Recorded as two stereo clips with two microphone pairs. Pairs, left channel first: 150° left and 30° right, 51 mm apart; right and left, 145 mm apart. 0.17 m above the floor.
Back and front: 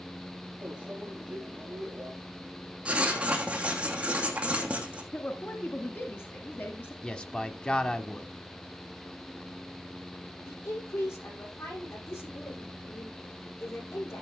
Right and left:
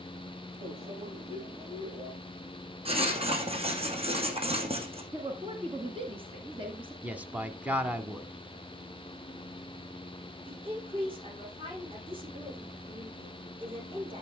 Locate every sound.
0.6 s a microwave: 40° left, 4.5 m
2.9 s writing: 40° left, 2.5 m
5.1 s a woman speaking: 125° left, 1.7 m
7.0 s a man speaking: 145° left, 1.1 m
10.4 s a woman speaking: 140° left, 8.5 m